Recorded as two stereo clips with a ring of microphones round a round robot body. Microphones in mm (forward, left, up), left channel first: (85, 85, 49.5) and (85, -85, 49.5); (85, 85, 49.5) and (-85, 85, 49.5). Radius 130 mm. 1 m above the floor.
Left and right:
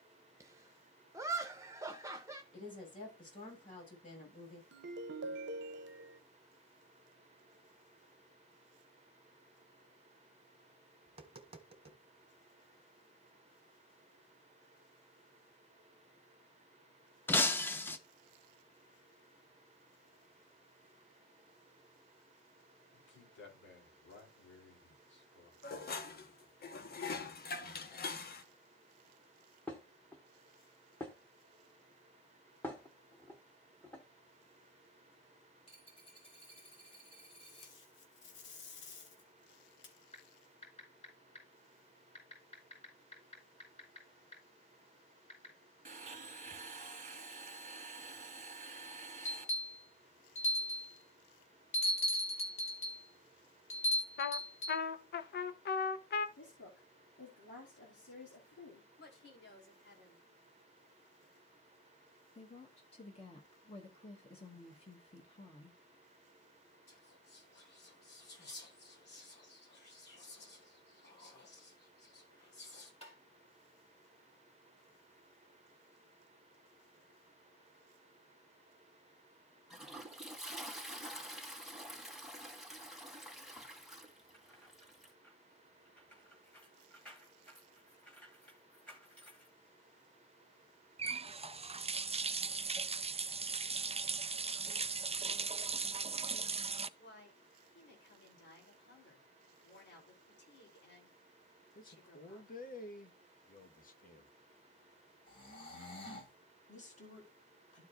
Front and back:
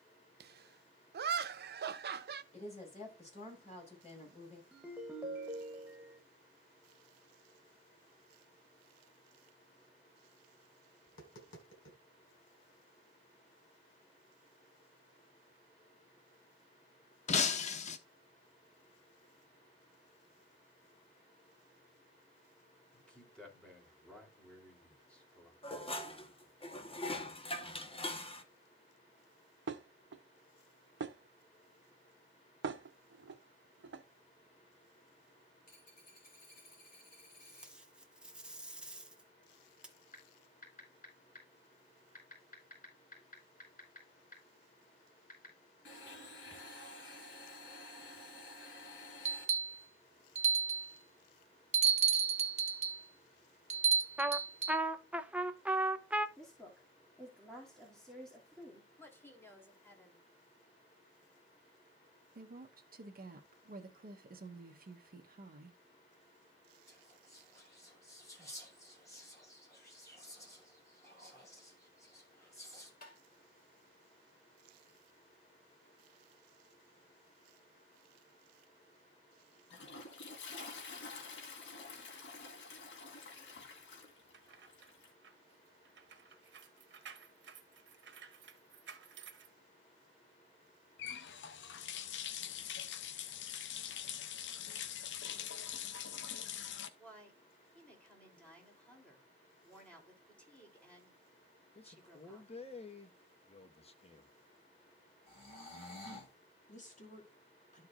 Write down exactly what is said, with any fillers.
It is as if the storm clouds within are moving. Keep that bed right where it is. This book is the last of a series of three. What he knows of heaven. They walked to the gap where the cliff is only a few feet high. It's a cold day, yelled the scamp. Miss Stewart, I'm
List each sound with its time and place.
0.4 s laughter: 165° right, 0.7 m
2.5 s a woman speaking: 50° left, 6 m
4.7 s a ringtone: 95° right, 0.7 m
11.1 s tapping: 40° right, 1.6 m
17.3 s breaking glass: 20° left, 0.6 m
22.9 s a man speaking: 85° left, 3.5 m
25.6 s dishes clattering: 60° left, 1.2 m
29.7 s dishes clattering: 170° left, 0.8 m
35.7 s a dropped coin: 40° left, 5 m
37.4 s tape being pulled: 95° left, 1.7 m
40.1 s typing on a keyboard: 40° left, 5 m
45.9 s a blender: 45° right, 1.9 m
49.2 s a bell: 145° left, 0.9 m
54.2 s a trumpet: 100° left, 0.7 m
56.4 s a woman speaking: 85° left, 2.5 m
59.0 s a woman speaking: 75° left, 3 m
62.4 s a woman speaking: 150° left, 1.0 m
66.9 s whispering: 75° left, 7 m
73.0 s tapping: 35° left, 3.5 m
79.7 s a toilet flushing: straight ahead, 2 m
84.3 s keys jangling: 175° left, 1.3 m
91.0 s a running tap: 30° right, 0.5 m
97.0 s a woman speaking: 85° left, 3.5 m
101.8 s a man speaking: 55° left, 1.4 m
105.3 s snoring: 55° left, 7 m
106.7 s a woman speaking: 45° left, 2.5 m